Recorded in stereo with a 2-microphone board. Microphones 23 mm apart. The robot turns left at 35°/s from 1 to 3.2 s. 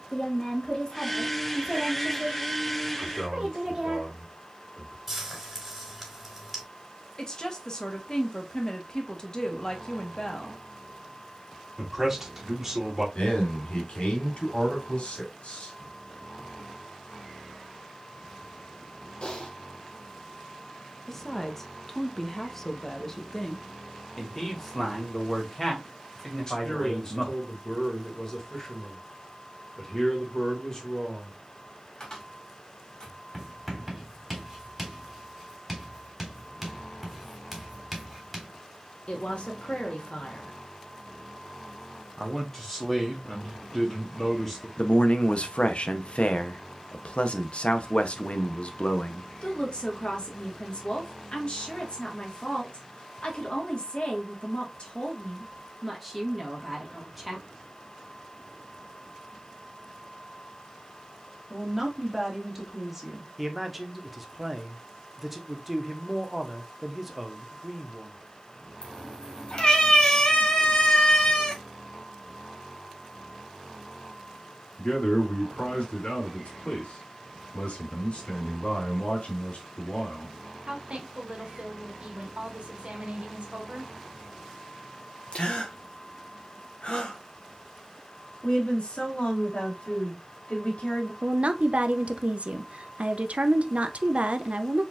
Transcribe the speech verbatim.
The young man put his head up and said anxiously, "How did it again?" It's just the sort of thing for primitive people to do, like you and Belle. And pressed to do so, but then he came to Article six. Besides, it won't be half so bad as you think. In thieves' slang, the word cat signified a range told the bird it was a fisherman, but here the bird was wrong. It was a prairie fire. I went to sleep and didn't notice the... The morning was fresh and fair. A pleasant southwest wind was blowing. Don't look so cross at me, Prince Wolf. I'm sure it's not my fault. I could only say what the monk told me. Much you know about it, old chap. It will not be bad even to please you. He imagined, it is plain, that it would do him more honour than his own green one. Together we prized it out of its place, Lessingham standing by and watching us the while. How thankful little Phil will be when all this examining is over. We had been so long without food that we carried... It will not be bad even to please you. I have determined not to be bad, and I will not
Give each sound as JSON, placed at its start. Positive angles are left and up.
{"t": 0.1, "sound": "a woman speaking", "azimuth_deg": 45, "distance_m": 1.2}
{"t": 3.0, "sound": "a man speaking", "side_deg": 40, "distance_m": 1.9}
{"t": 5.1, "sound": "frying", "side_deg": -5, "distance_m": 2.5}
{"t": 7.2, "sound": "a woman speaking", "side_deg": 30, "distance_m": 1.2}
{"t": 11.8, "sound": "a man speaking", "side_deg": -10, "distance_m": 2.0}
{"t": 13.2, "sound": "a man speaking", "side_deg": 70, "distance_m": 2.5}
{"t": 19.2, "sound": "typing on a keyboard", "side_deg": 50, "distance_m": 1.2}
{"t": 21.1, "sound": "a woman speaking", "side_deg": 20, "distance_m": 0.8}
{"t": 24.2, "sound": "a man speaking", "side_deg": 15, "distance_m": 2.0}
{"t": 26.5, "sound": "a man speaking", "side_deg": 35, "distance_m": 1.7}
{"t": 32.0, "sound": "a cupboard door", "side_deg": 40, "distance_m": 1.8}
{"t": 33.3, "sound": "writing", "side_deg": -5, "distance_m": 2.5}
{"t": 39.1, "sound": "a woman speaking", "side_deg": 70, "distance_m": 1.6}
{"t": 42.2, "sound": "a man speaking", "side_deg": 10, "distance_m": 0.9}
{"t": 44.8, "sound": "a man speaking", "side_deg": 60, "distance_m": 0.7}
{"t": 49.4, "sound": "a woman speaking", "side_deg": 55, "distance_m": 1.7}
{"t": 55.8, "sound": "a woman speaking", "side_deg": 0, "distance_m": 1.8}
{"t": 61.5, "sound": "a woman speaking", "side_deg": -10, "distance_m": 1.9}
{"t": 63.4, "sound": "a man speaking", "side_deg": -10, "distance_m": 0.9}
{"t": 68.8, "sound": "a cat meowing", "side_deg": 45, "distance_m": 1.5}
{"t": 74.8, "sound": "a man speaking", "side_deg": 75, "distance_m": 2.5}
{"t": 80.7, "sound": "a woman speaking", "side_deg": -60, "distance_m": 1.6}
{"t": 85.3, "sound": "a gasp", "side_deg": 65, "distance_m": 1.1}
{"t": 88.4, "sound": "a woman speaking", "side_deg": 75, "distance_m": 2.0}
{"t": 91.2, "sound": "a woman speaking", "side_deg": -70, "distance_m": 0.6}